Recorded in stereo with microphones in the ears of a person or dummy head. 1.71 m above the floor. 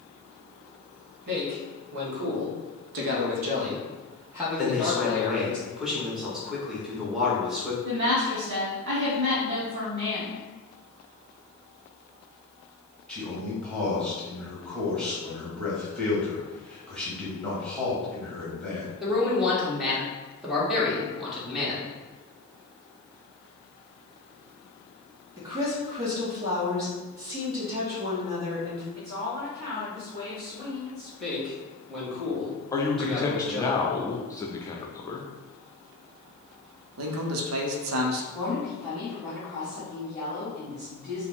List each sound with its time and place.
1.3 s a man speaking: 55° right (ahead or behind), 1.4 m; by 5.6 s 15° left (ahead or behind), 1.2 m
4.6 s a man speaking: centre (ahead or behind), 1.1 m
7.8 s a woman speaking: 60° right (ahead or behind), 1.3 m
13.1 s a man speaking: 5° left (ahead or behind), 1.5 m
19.0 s a man speaking: centre (ahead or behind), 1.5 m
25.4 s a woman speaking: 20° right (ahead or behind), 1.8 m
28.9 s a woman speaking: 30° right (ahead or behind), 1.7 m
31.2 s a man speaking: centre (ahead or behind), 1.6 m
32.7 s a man speaking: 15° left (ahead or behind), 0.7 m
37.0 s a man speaking: 80° right, 0.7 m
38.3 s a woman speaking: centre (ahead or behind), 1.8 m